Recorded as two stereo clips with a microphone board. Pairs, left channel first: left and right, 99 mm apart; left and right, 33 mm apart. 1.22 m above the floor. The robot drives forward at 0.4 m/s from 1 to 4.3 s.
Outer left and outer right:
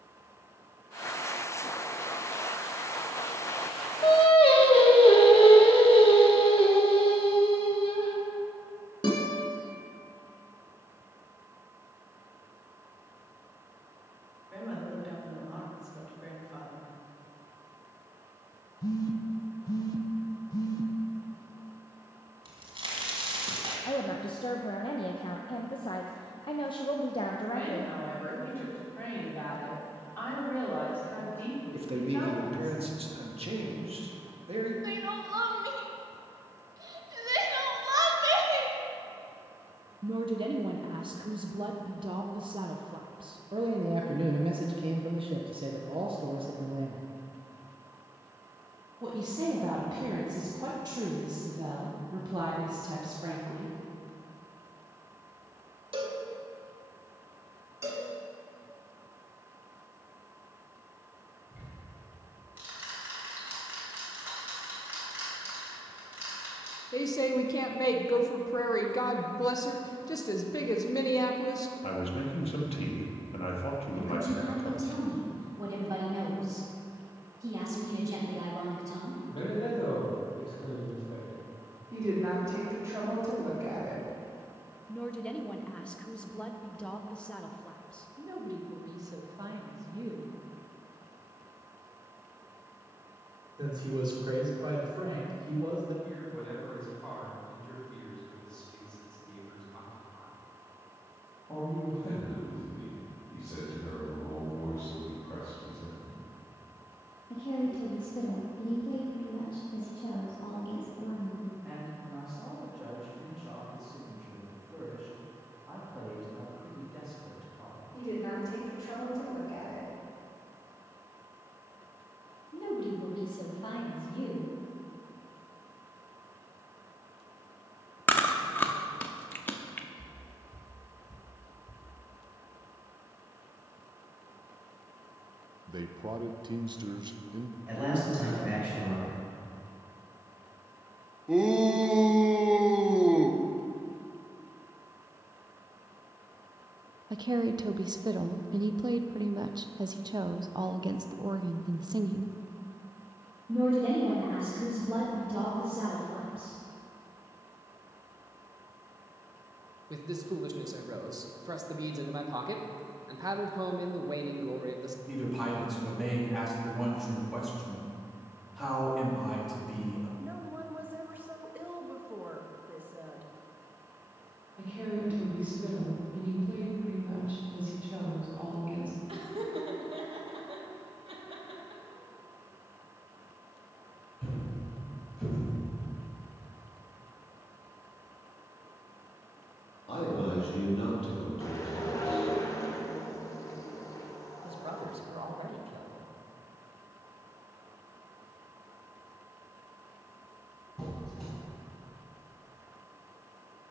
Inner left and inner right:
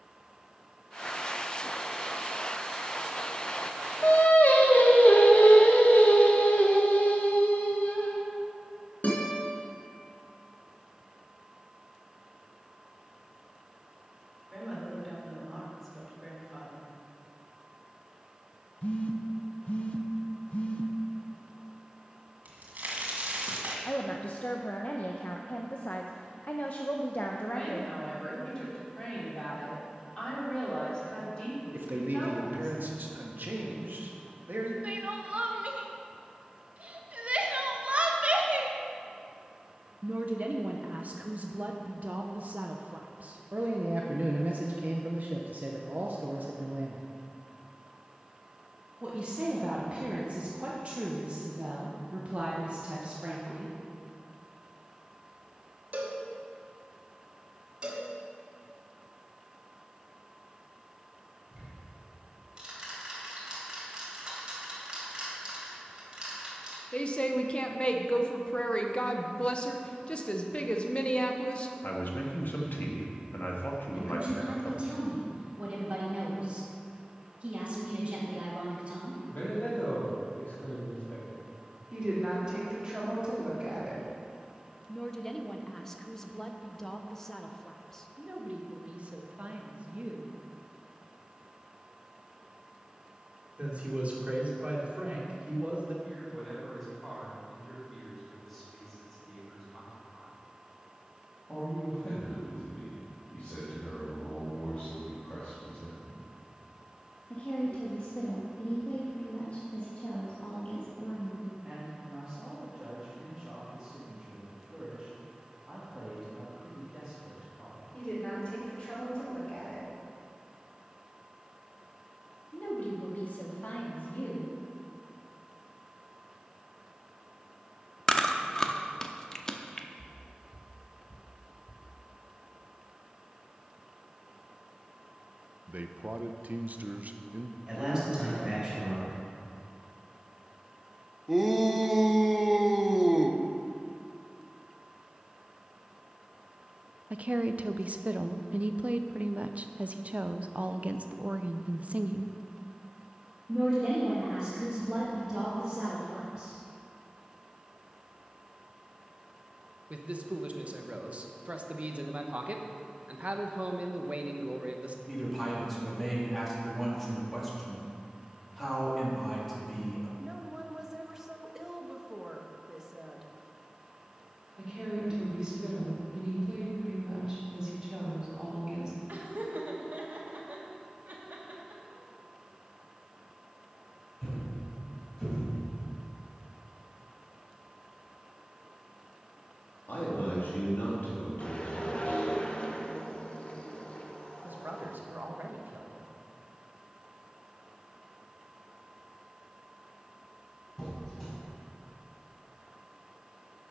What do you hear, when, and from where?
4.0 s singing: 70° left (ahead or behind), 1.2 m; by 8.3 s 65° left (ahead or behind), 1.2 m
9.0 s a guitar: 55° left (ahead or behind), 2 m
14.5 s a woman speaking: 5° right (ahead or behind), 3.5 m
18.8 s a phone buzzing: 40° left (ahead or behind), 0.7 m
22.4 s a crack: 60° right (ahead or behind), 1.9 m
23.9 s a woman speaking: 55° left (ahead or behind), 0.6 m
27.5 s a woman speaking: 20° left (ahead or behind), 4 m
31.7 s a man speaking: 80° right, 1.5 m
34.8 s crying: 40° right (ahead or behind), 0.9 m
40.0 s a woman speaking: 55° right (ahead or behind), 0.7 m
43.5 s a man speaking: 60° right (ahead or behind), 0.8 m
49.0 s a woman speaking: 45° right (ahead or behind), 1.2 m
55.9 s a cowbell: 60° right (ahead or behind), 1.4 m
57.8 s a cowbell: 30° right (ahead or behind), 1.9 m
61.5 s ticking: 20° right (ahead or behind), 3.5 m
66.9 s a woman speaking: 40° left (ahead or behind), 0.9 m
71.8 s a man speaking: 90° left, 1.5 m
73.9 s a woman speaking: 35° right (ahead or behind), 2.5 m
79.3 s a man speaking: 65° left (ahead or behind), 3 m
81.9 s a woman speaking: 30° right (ahead or behind), 3.5 m
84.9 s a woman speaking: 10° left (ahead or behind), 0.9 m
88.2 s a woman speaking: 40° right (ahead or behind), 1.2 m
93.6 s a man speaking: 50° right (ahead or behind), 2.5 m
96.0 s a man speaking: 10° left (ahead or behind), 4 m
101.5 s a man speaking: 35° left (ahead or behind), 2.5 m
107.3 s a woman speaking: 50° left (ahead or behind), 1.4 m
111.7 s a man speaking: 5° right (ahead or behind), 2 m
117.9 s a woman speaking: 40° left (ahead or behind), 4 m
122.5 s a woman speaking: 55° left (ahead or behind), 2 m
128.1 s chewing: 20° left (ahead or behind), 0.7 m
130.0 s footsteps: 15° left (ahead or behind), 1.3 m; by 131.9 s 15° right (ahead or behind), 1.5 m
135.7 s a man speaking: 50° right (ahead or behind), 0.6 m
137.7 s a man speaking: 15° right (ahead or behind), 4.5 m
141.3 s a shout: 10° right (ahead or behind), 0.9 m
147.1 s a woman speaking: 45° right (ahead or behind), 0.5 m
153.5 s a woman speaking: 20° right (ahead or behind), 2 m
159.9 s a man speaking: 40° right (ahead or behind), 1.0 m
165.1 s a man speaking: centre (ahead or behind), 3 m
170.2 s a woman speaking: 20° right (ahead or behind), 1.2 m
174.6 s a woman speaking: 15° right (ahead or behind), 3.5 m
179.1 s laughter: 70° right (ahead or behind), 1.8 m
184.2 s a thud: 10° left (ahead or behind), 4 m
189.9 s a man speaking: 80° left, 3 m
191.4 s a whoosh: 35° left (ahead or behind), 0.9 m
194.4 s a woman speaking: 80° right, 1.3 m
200.8 s a squeak: centre (ahead or behind), 4 m